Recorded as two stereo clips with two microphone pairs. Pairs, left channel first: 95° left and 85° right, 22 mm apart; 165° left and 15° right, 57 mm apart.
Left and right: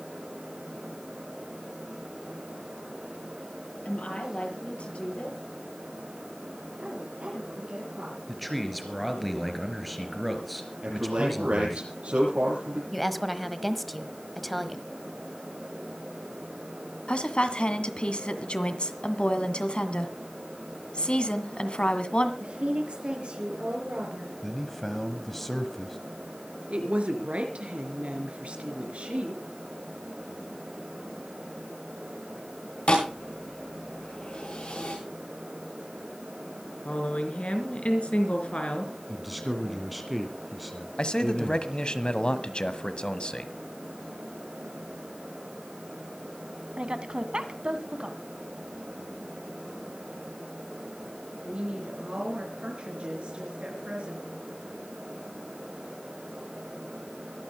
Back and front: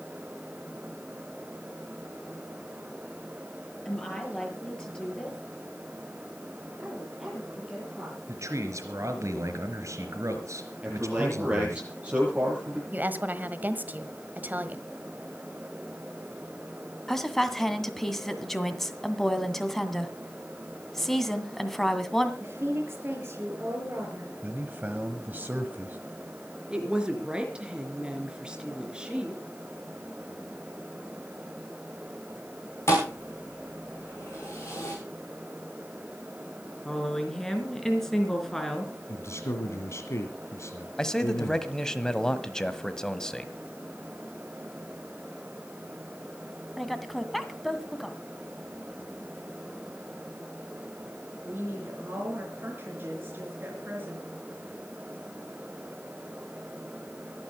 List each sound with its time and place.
3.9 s a woman speaking: 90° left, 6 m
6.8 s a woman speaking: 100° right, 8.5 m
8.3 s a man speaking: 5° left, 3.5 m
10.8 s a man speaking: 85° right, 9.5 m
12.9 s a woman speaking: 10° left, 1.4 m
17.1 s a woman speaking: 80° left, 2 m
22.4 s a woman speaking: 60° right, 6 m
24.4 s a man speaking: 20° left, 1.3 m
26.7 s a woman speaking: 90° right, 3 m
32.9 s a thud: 125° left, 7 m
36.9 s a woman speaking: 80° left, 3.5 m
39.1 s a man speaking: 170° right, 1.9 m
41.0 s a man speaking: 85° left, 1.5 m
46.8 s a woman speaking: 105° right, 1.7 m
51.4 s a woman speaking: 65° right, 5 m